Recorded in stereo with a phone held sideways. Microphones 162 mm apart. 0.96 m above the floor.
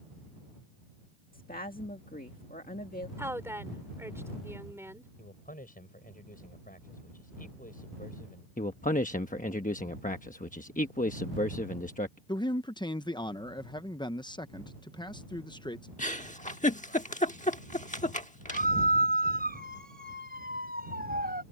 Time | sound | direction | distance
1.3 | a woman speaking | 65° left (ahead or behind) | ?
3.2 | a woman speaking | 15° right (ahead or behind) | ?
5.2 | a man speaking | 60° left (ahead or behind) | ?
8.6 | a man speaking | 55° left (ahead or behind) | ?
12.3 | a man speaking | 30° left (ahead or behind) | ?
16.0 | a giggle | 50° left (ahead or behind) | ?
18.5 | a scream | 70° right (ahead or behind) | ?